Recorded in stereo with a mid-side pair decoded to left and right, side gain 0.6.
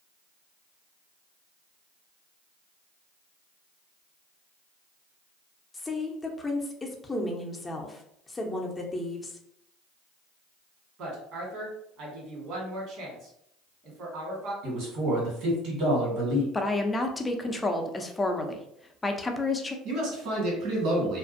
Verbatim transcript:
"See, the prince is pluming himself," said one of the thieves. "But, Arthur, I give you one more chance. And for our fa- It was for the fifty dollar But I am not to be controlled as formerly. My temper is tr- You must find it pretty lonely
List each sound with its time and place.
5.7 s a woman speaking: 15° left, 0.7 m
11.0 s a woman speaking: 60° right, 1.5 m
14.6 s a man speaking: 65° right, 1.6 m
16.5 s a woman speaking: 15° left, 0.5 m
19.9 s a man speaking: 65° right, 1.7 m